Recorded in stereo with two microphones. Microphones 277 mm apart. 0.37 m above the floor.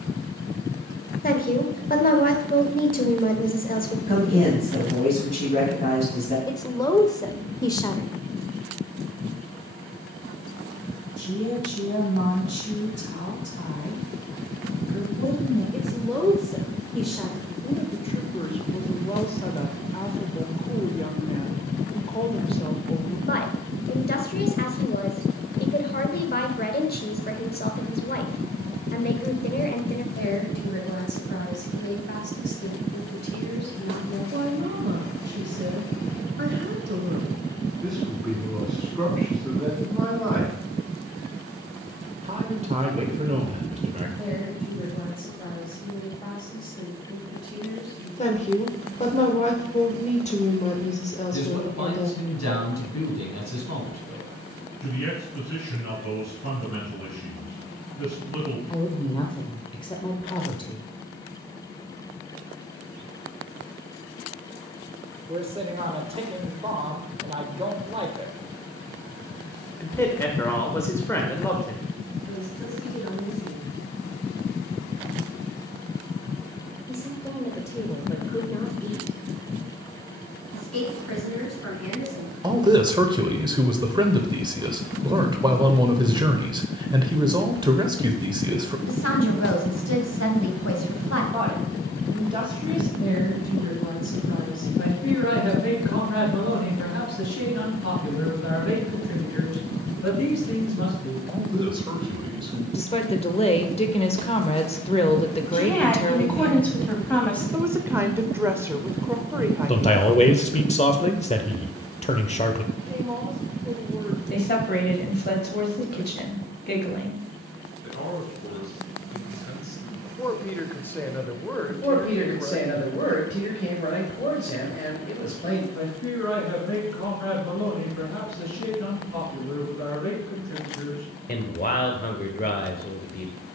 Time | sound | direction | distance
1.2 | a woman speaking | 30° left (ahead or behind) | 1.1 m
4.1 | a woman speaking | 25° left (ahead or behind) | 2.5 m
6.5 | a woman speaking | 15° left (ahead or behind) | 0.9 m
11.2 | a woman speaking | 40° left (ahead or behind) | 3 m
15.7 | a woman speaking | centre (ahead or behind) | 1.2 m
17.6 | a woman speaking | 20° left (ahead or behind) | 1.0 m
23.3 | a woman speaking | 35° left (ahead or behind) | 1.2 m
30.1 | a woman speaking | 40° left (ahead or behind) | 2 m
34.3 | a woman speaking | 40° right (ahead or behind) | 2 m
37.8 | a man speaking | centre (ahead or behind) | 3 m
42.2 | a man speaking | 25° right (ahead or behind) | 1.4 m
44.2 | a woman speaking | 15° left (ahead or behind) | 2 m
48.2 | a woman speaking | 25° left (ahead or behind) | 1.1 m
51.3 | a man speaking | 65° left (ahead or behind) | 2.5 m
54.8 | a man speaking | 60° left (ahead or behind) | 3 m
58.7 | a woman speaking | 15° left (ahead or behind) | 1.0 m
65.3 | a man speaking | 20° right (ahead or behind) | 1.3 m
69.8 | a man speaking | 10° left (ahead or behind) | 1.2 m
72.2 | a woman speaking | centre (ahead or behind) | 3.5 m
76.9 | a woman speaking | 10° left (ahead or behind) | 1.2 m
80.5 | a woman speaking | 65° left (ahead or behind) | 4 m
82.4 | a man speaking | 15° right (ahead or behind) | 1.0 m
88.9 | a woman speaking | 65° left (ahead or behind) | 1.7 m
91.3 | a woman speaking | 20° right (ahead or behind) | 2.5 m
93.0 | a woman speaking | 30° left (ahead or behind) | 4.5 m
94.8 | a man speaking | 65° left (ahead or behind) | 2.5 m
101.3 | a man speaking | 15° right (ahead or behind) | 1.7 m
102.7 | a woman speaking | 20° left (ahead or behind) | 0.9 m
105.5 | a woman speaking | 5° left (ahead or behind) | 2 m
107.5 | a woman speaking | 10° right (ahead or behind) | 0.9 m
109.7 | a man speaking | 25° left (ahead or behind) | 0.9 m
112.7 | a woman speaking | 10° right (ahead or behind) | 1.0 m
114.3 | a woman speaking | 35° left (ahead or behind) | 1.9 m
117.8 | a man speaking | 50° left (ahead or behind) | 2.5 m
120.0 | a man speaking | 5° left (ahead or behind) | 0.9 m
121.7 | a man speaking | 25° left (ahead or behind) | 1.6 m
125.7 | a man speaking | 70° left (ahead or behind) | 4 m
131.3 | a man speaking | 30° left (ahead or behind) | 1.1 m